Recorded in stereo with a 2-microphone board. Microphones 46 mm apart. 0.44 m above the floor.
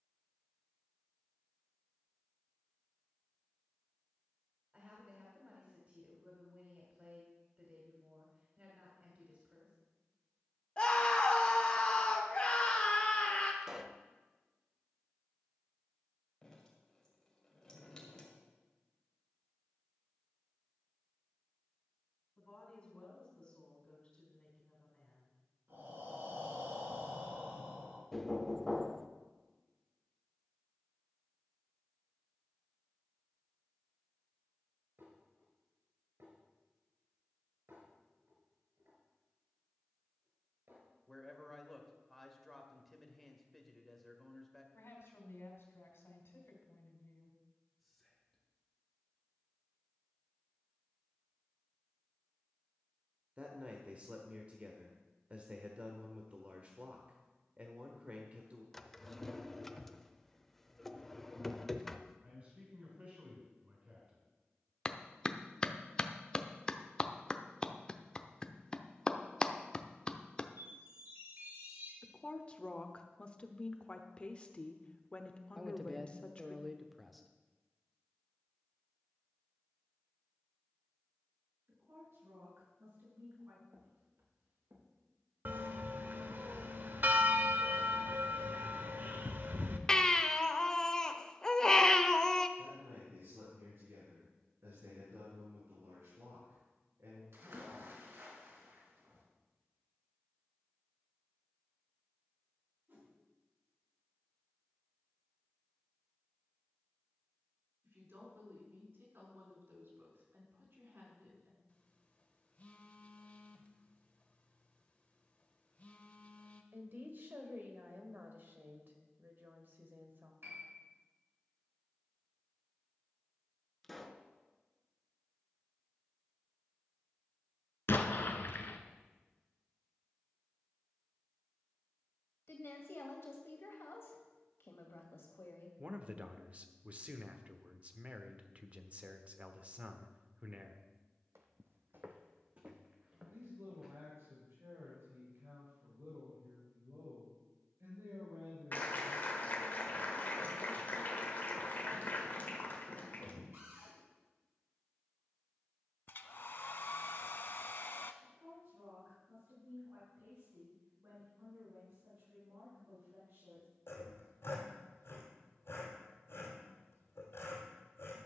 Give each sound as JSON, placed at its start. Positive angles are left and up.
{"t": 4.7, "sound": "a woman speaking", "side_deg": -35, "distance_m": 2.5}
{"t": 10.8, "sound": "a scream", "side_deg": 25, "distance_m": 1.3}
{"t": 13.6, "sound": "a pop", "side_deg": -15, "distance_m": 0.6}
{"t": 16.4, "sound": "dripping", "side_deg": 15, "distance_m": 2.5}
{"t": 22.4, "sound": "a woman speaking", "side_deg": 20, "distance_m": 4.5}
{"t": 25.7, "sound": "breathing", "side_deg": -60, "distance_m": 6.0}
{"t": 28.1, "sound": "knocking", "side_deg": 5, "distance_m": 0.7}
{"t": 35.0, "sound": "dishes clattering", "side_deg": -65, "distance_m": 5.5}
{"t": 41.1, "sound": "a man speaking", "side_deg": 5, "distance_m": 1.7}
{"t": 44.7, "sound": "a woman speaking", "side_deg": 65, "distance_m": 3.0}
{"t": 47.8, "sound": "whispering", "side_deg": 0, "distance_m": 1.6}
{"t": 53.4, "sound": "a man speaking", "side_deg": -30, "distance_m": 1.1}
{"t": 58.7, "sound": "a drawer", "side_deg": 5, "distance_m": 0.6}
{"t": 62.2, "sound": "a man speaking", "side_deg": -35, "distance_m": 4.0}
{"t": 64.8, "sound": "a clap", "side_deg": 20, "distance_m": 0.6}
{"t": 70.6, "sound": "a chime", "side_deg": -75, "distance_m": 4.5}
{"t": 72.0, "sound": "a woman speaking", "side_deg": 25, "distance_m": 0.9}
{"t": 75.5, "sound": "a man speaking", "side_deg": 0, "distance_m": 0.9}
{"t": 81.7, "sound": "a woman speaking", "side_deg": -75, "distance_m": 6.5}
{"t": 83.7, "sound": "footsteps", "side_deg": -60, "distance_m": 4.5}
{"t": 85.5, "sound": "a bell", "side_deg": -50, "distance_m": 0.9}
{"t": 89.9, "sound": "a baby crying", "side_deg": 15, "distance_m": 0.7}
{"t": 92.6, "sound": "a man speaking", "side_deg": -80, "distance_m": 5.5}
{"t": 97.3, "sound": "a splash", "side_deg": -65, "distance_m": 2.5}
{"t": 102.9, "sound": "a whoosh", "side_deg": -50, "distance_m": 4.5}
{"t": 107.8, "sound": "a woman speaking", "side_deg": -65, "distance_m": 4.5}
{"t": 111.7, "sound": "a phone buzzing", "side_deg": 30, "distance_m": 1.1}
{"t": 116.7, "sound": "a woman speaking", "side_deg": -50, "distance_m": 1.9}
{"t": 120.4, "sound": "a piano", "side_deg": -50, "distance_m": 5.0}
{"t": 123.8, "sound": "a pop", "side_deg": 5, "distance_m": 0.9}
{"t": 127.9, "sound": "an explosion", "side_deg": 60, "distance_m": 1.1}
{"t": 132.5, "sound": "a woman speaking", "side_deg": 60, "distance_m": 2.5}
{"t": 135.8, "sound": "a man speaking", "side_deg": -35, "distance_m": 1.0}
{"t": 141.3, "sound": "footsteps", "side_deg": -70, "distance_m": 1.0}
{"t": 143.3, "sound": "a man speaking", "side_deg": -70, "distance_m": 6.5}
{"t": 148.7, "sound": "a clap", "side_deg": 40, "distance_m": 1.6}
{"t": 153.5, "sound": "a cupboard door", "side_deg": -60, "distance_m": 5.0}
{"t": 156.1, "sound": "a hair dryer", "side_deg": 55, "distance_m": 0.6}
{"t": 158.2, "sound": "a woman speaking", "side_deg": -75, "distance_m": 5.0}
{"t": 163.9, "sound": "sawing", "side_deg": 65, "distance_m": 2.5}